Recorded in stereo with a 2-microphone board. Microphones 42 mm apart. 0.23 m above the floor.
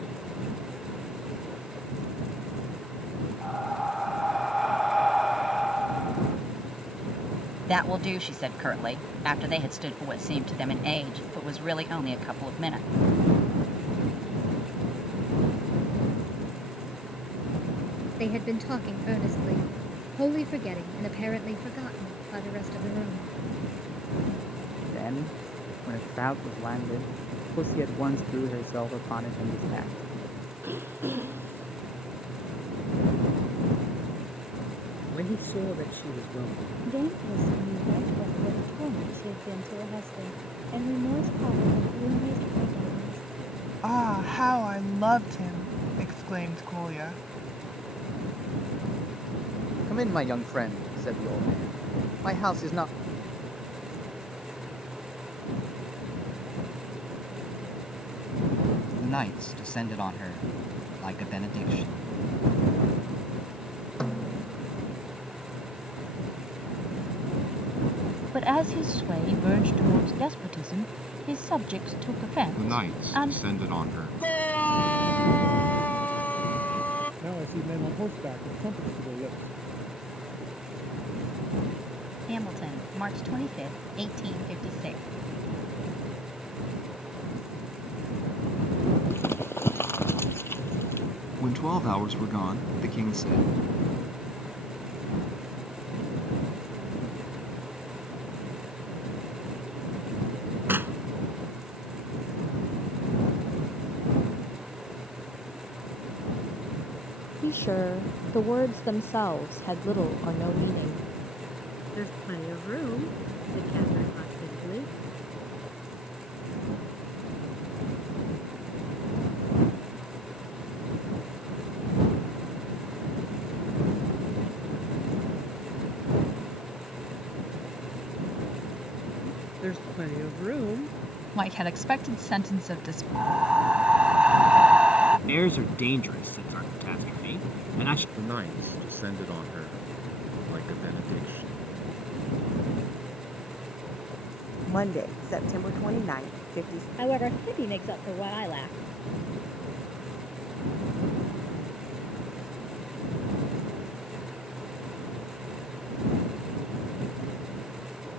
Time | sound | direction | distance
3.4 | breathing | centre (ahead or behind) | ?
7.7 | a woman speaking | 15° right (ahead or behind) | ?
18.2 | a woman speaking | 5° left (ahead or behind) | ?
24.9 | a man speaking | 60° left (ahead or behind) | ?
30.6 | throat clearing | 70° right (ahead or behind) | ?
35.1 | a man speaking | 55° left (ahead or behind) | ?
36.9 | a woman speaking | 75° right (ahead or behind) | ?
43.8 | a woman speaking | 10° right (ahead or behind) | ?
49.9 | a man speaking | 10° left (ahead or behind) | ?
59.0 | a man speaking | 30° left (ahead or behind) | ?
64.0 | a snare drum | 20° left (ahead or behind) | ?
68.3 | a woman speaking | 30° right (ahead or behind) | ?
72.6 | a man speaking | 40° right (ahead or behind) | ?
74.2 | a shout | 45° left (ahead or behind) | ?
77.2 | a man speaking | 65° right (ahead or behind) | ?
82.3 | a woman speaking | 15° right (ahead or behind) | ?
89.1 | crumpling | 80° left | ?
91.4 | a man speaking | 15° left (ahead or behind) | ?
100.7 | knocking | 60° right (ahead or behind) | ?
107.4 | a woman speaking | 80° left | ?
112.0 | a woman speaking | 65° left (ahead or behind) | ?
129.6 | a woman speaking | 20° right (ahead or behind) | ?
131.3 | a woman speaking | 10° right (ahead or behind) | ?
133.2 | breathing | 30° right (ahead or behind) | ?
135.3 | a man speaking | 50° left (ahead or behind) | ?
138.2 | a man speaking | 65° right (ahead or behind) | ?
144.7 | a woman speaking | 85° left | ?
147.0 | a woman speaking | 65° left (ahead or behind) | ?